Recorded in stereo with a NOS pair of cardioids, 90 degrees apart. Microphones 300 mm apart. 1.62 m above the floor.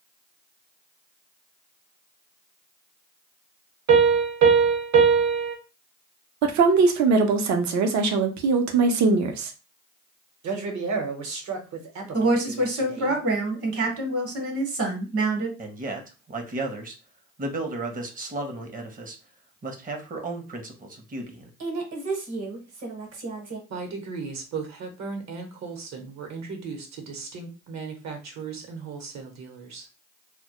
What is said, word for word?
But from these formidable censors I shall appeal to my seniors. Judge Ribeiro was struck with epilepsy. The horses were soon brought round, and Captain Wilson and his son mounted. And yet, like the others, the builder of this slovenly edifice must have her own principles of beauty. And is this you? said Alexia Alexander. By degrees, both Hepburn and Colson were introduced to distinct manufacturers and wholesale dealers.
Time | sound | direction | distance
3.9 | a piano | 65° right | 0.9 m
6.4 | a woman speaking | 65° right | 0.6 m
10.4 | a man speaking | 70° right | 0.9 m
12.1 | a woman speaking | 50° right | 1.0 m
15.6 | a man speaking | 30° right | 0.6 m
21.6 | a woman speaking | 60° right | 1.0 m
23.7 | a woman speaking | 65° right | 0.9 m